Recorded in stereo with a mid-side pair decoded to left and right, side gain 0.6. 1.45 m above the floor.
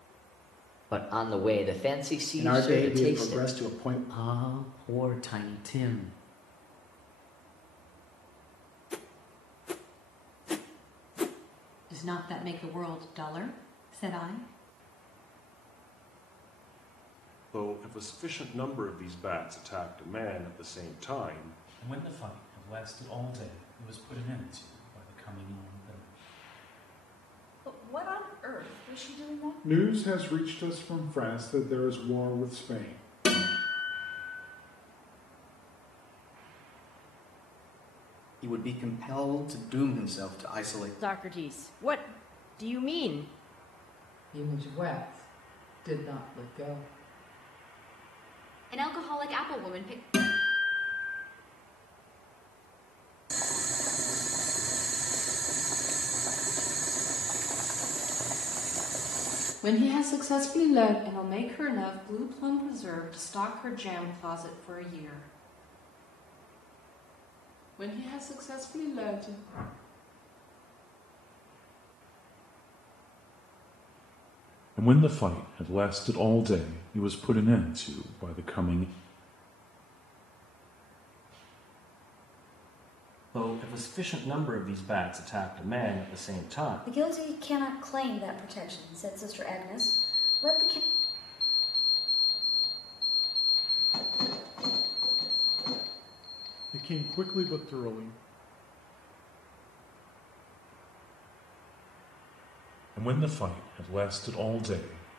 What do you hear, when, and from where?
0.9 s a man speaking: 10° left, 1.2 m
2.4 s a man speaking: 40° left, 1.6 m
4.1 s a man speaking: 70° left, 0.6 m
8.9 s a whoosh: 25° left, 0.5 m
11.9 s a woman speaking: 25° left, 1.9 m
17.5 s a man speaking: 25° left, 1.2 m
21.8 s a man speaking: 35° left, 2.5 m
27.6 s a woman speaking: 55° left, 2.5 m
29.6 s a man speaking: 55° left, 1.8 m
33.2 s a guitar: 40° left, 2 m
38.4 s a man speaking: 40° left, 1.6 m
41.0 s a man speaking: 30° left, 0.7 m
44.3 s a woman speaking: 30° left, 2.5 m
48.7 s a woman speaking: 15° left, 1.3 m
50.1 s a guitar: 25° left, 2 m
53.3 s boiling: 30° right, 0.8 m
59.6 s a woman speaking: 65° left, 1.9 m
61.0 s a woman speaking: 45° left, 2.0 m
67.8 s a woman speaking: 30° left, 2.5 m
69.5 s a whoosh: 55° left, 1.5 m
74.8 s a man speaking: 10° left, 0.6 m
83.3 s a man speaking: 10° right, 1.2 m
86.9 s a woman speaking: 35° left, 2 m
89.8 s an alarm clock: 35° left, 2.5 m
96.7 s a man speaking: 40° left, 0.8 m
103.0 s a man speaking: 5° left, 1.2 m